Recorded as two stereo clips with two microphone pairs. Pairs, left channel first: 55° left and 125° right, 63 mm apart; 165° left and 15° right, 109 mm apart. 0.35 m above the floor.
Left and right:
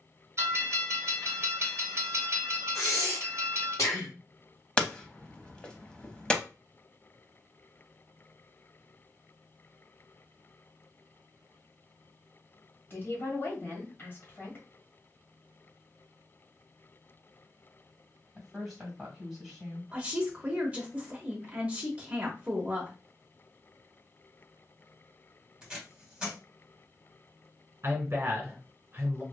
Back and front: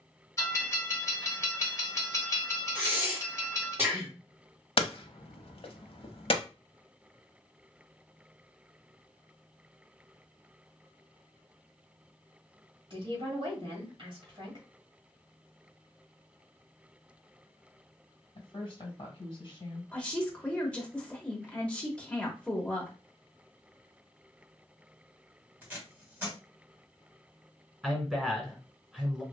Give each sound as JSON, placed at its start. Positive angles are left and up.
{"t": 0.4, "sound": "a bell", "azimuth_deg": -140, "distance_m": 0.8}
{"t": 2.8, "sound": "breathing", "azimuth_deg": 55, "distance_m": 1.4}
{"t": 4.8, "sound": "hammering", "azimuth_deg": 135, "distance_m": 0.6}
{"t": 12.9, "sound": "a woman speaking", "azimuth_deg": 15, "distance_m": 1.6}
{"t": 18.4, "sound": "a woman speaking", "azimuth_deg": 160, "distance_m": 1.4}
{"t": 19.9, "sound": "a woman speaking", "azimuth_deg": -140, "distance_m": 0.9}
{"t": 25.6, "sound": "tape being pulled", "azimuth_deg": -60, "distance_m": 1.3}
{"t": 27.8, "sound": "a man speaking", "azimuth_deg": -110, "distance_m": 1.5}